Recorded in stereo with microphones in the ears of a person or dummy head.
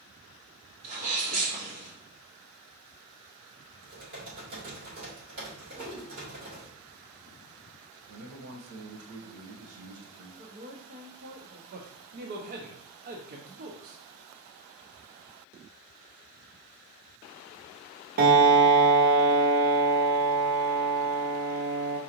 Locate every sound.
0.8 s a sneeze: 40° right (ahead or behind), 2.5 m
3.8 s typing on a keyboard: 50° right (ahead or behind), 3 m
5.7 s a whoosh: 15° right (ahead or behind), 1.6 m
8.1 s a man speaking: 65° right (ahead or behind), 1.1 m
10.4 s a woman speaking: 40° right (ahead or behind), 0.8 m
11.7 s a man speaking: 40° right (ahead or behind), 0.5 m
18.2 s a piano: 50° right (ahead or behind), 0.7 m